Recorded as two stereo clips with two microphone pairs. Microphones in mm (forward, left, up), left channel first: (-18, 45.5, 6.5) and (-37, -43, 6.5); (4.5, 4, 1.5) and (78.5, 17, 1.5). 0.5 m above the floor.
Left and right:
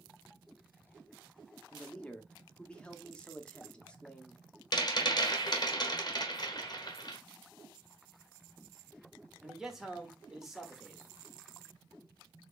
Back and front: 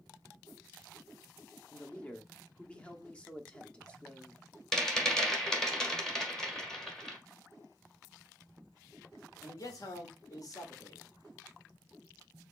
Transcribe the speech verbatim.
And the leader, who beheld me so attent, exclaimed, "When he gets home, it is supper time."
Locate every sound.
1.7 s a man speaking: 135° left, 0.7 m
4.7 s a rattle: 105° left, 1.2 m
9.4 s a man speaking: 175° left, 1.3 m